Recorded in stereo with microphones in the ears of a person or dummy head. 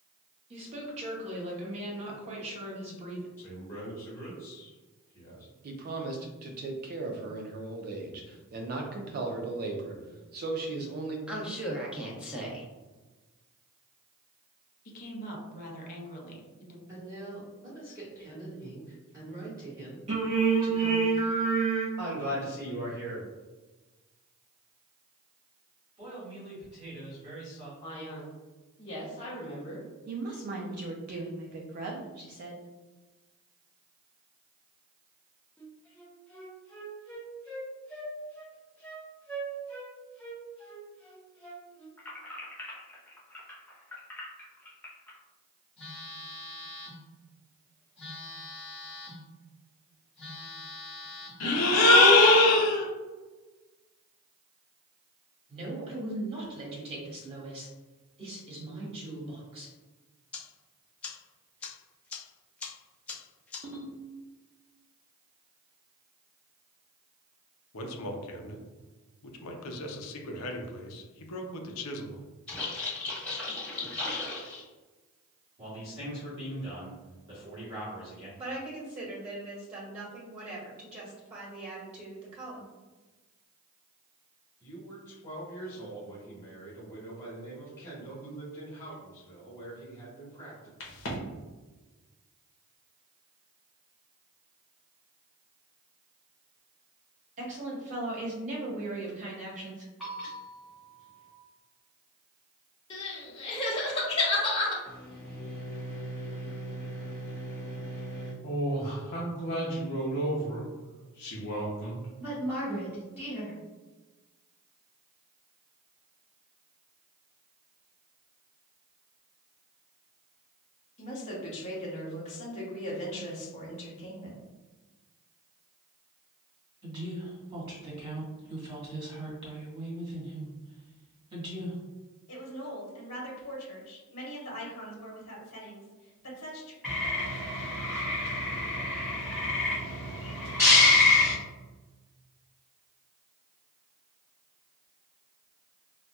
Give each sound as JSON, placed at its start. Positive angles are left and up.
{"t": 0.5, "sound": "a woman speaking", "side_deg": -35, "distance_m": 0.9}
{"t": 3.4, "sound": "a man speaking", "side_deg": 10, "distance_m": 1.6}
{"t": 5.6, "sound": "a man speaking", "side_deg": -55, "distance_m": 0.7}
{"t": 11.3, "sound": "a woman speaking", "side_deg": -5, "distance_m": 0.8}
{"t": 14.8, "sound": "a woman speaking", "side_deg": 45, "distance_m": 0.6}
{"t": 16.9, "sound": "a woman speaking", "side_deg": -25, "distance_m": 1.6}
{"t": 20.1, "sound": "singing", "side_deg": -35, "distance_m": 0.7}
{"t": 22.0, "sound": "a man speaking", "side_deg": -20, "distance_m": 1.4}
{"t": 26.0, "sound": "a man speaking", "side_deg": -40, "distance_m": 2.0}
{"t": 27.8, "sound": "a man speaking", "side_deg": 25, "distance_m": 0.7}
{"t": 30.1, "sound": "a woman speaking", "side_deg": -55, "distance_m": 0.6}
{"t": 35.6, "sound": "a flute", "side_deg": 5, "distance_m": 0.9}
{"t": 42.0, "sound": "keys jangling", "side_deg": 5, "distance_m": 0.8}
{"t": 45.8, "sound": "a phone buzzing", "side_deg": -5, "distance_m": 1.9}
{"t": 51.4, "sound": "a gasp", "side_deg": 80, "distance_m": 0.7}
{"t": 55.5, "sound": "a woman speaking", "side_deg": -30, "distance_m": 1.3}
{"t": 60.3, "sound": "ticking", "side_deg": 0, "distance_m": 0.5}
{"t": 63.6, "sound": "a ringtone", "side_deg": -30, "distance_m": 0.9}
{"t": 67.7, "sound": "a man speaking", "side_deg": 80, "distance_m": 0.6}
{"t": 72.5, "sound": "a splash", "side_deg": 5, "distance_m": 1.5}
{"t": 75.6, "sound": "a man speaking", "side_deg": -35, "distance_m": 1.3}
{"t": 78.4, "sound": "a woman speaking", "side_deg": -25, "distance_m": 1.3}
{"t": 84.6, "sound": "a man speaking", "side_deg": 10, "distance_m": 1.5}
{"t": 90.8, "sound": "a crack", "side_deg": 65, "distance_m": 0.9}
{"t": 97.4, "sound": "a woman speaking", "side_deg": -45, "distance_m": 1.2}
{"t": 100.0, "sound": "a bell", "side_deg": -10, "distance_m": 1.5}
{"t": 102.9, "sound": "crying", "side_deg": 30, "distance_m": 1.1}
{"t": 104.8, "sound": "a microwave", "side_deg": 0, "distance_m": 1.2}
{"t": 108.4, "sound": "a man speaking", "side_deg": 45, "distance_m": 0.7}
{"t": 112.2, "sound": "a woman speaking", "side_deg": -15, "distance_m": 1.7}
{"t": 121.0, "sound": "a woman speaking", "side_deg": 30, "distance_m": 0.9}
{"t": 126.8, "sound": "a woman speaking", "side_deg": -30, "distance_m": 1.5}
{"t": 132.3, "sound": "a woman speaking", "side_deg": 70, "distance_m": 0.9}
{"t": 136.8, "sound": "a bird", "side_deg": -5, "distance_m": 1.8}
{"t": 140.6, "sound": "breaking glass", "side_deg": -15, "distance_m": 1.0}